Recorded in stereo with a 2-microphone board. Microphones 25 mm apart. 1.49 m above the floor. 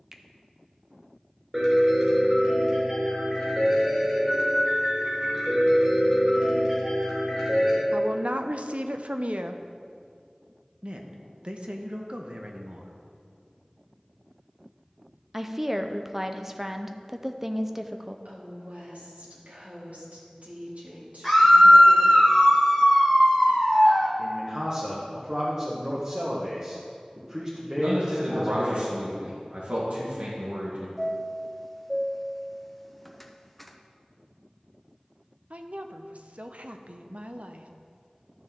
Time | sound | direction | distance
0.1 | a finger snap | 20° right (ahead or behind) | 0.6 m
1.5 | a piano | 20° right (ahead or behind) | 2.5 m
7.9 | a woman speaking | 60° right (ahead or behind) | 0.6 m
10.8 | a man speaking | 50° right (ahead or behind) | 1.0 m
15.3 | a woman speaking | 15° right (ahead or behind) | 0.6 m
18.2 | a woman speaking | 80° right | 2.5 m
21.2 | a scream | 10° right (ahead or behind) | 2.5 m
24.2 | a man speaking | 25° right (ahead or behind) | 1.3 m
27.8 | a man speaking | 70° right (ahead or behind) | 1.5 m
31.0 | a chime | 5° left (ahead or behind) | 0.7 m
35.5 | a woman speaking | 65° right (ahead or behind) | 0.6 m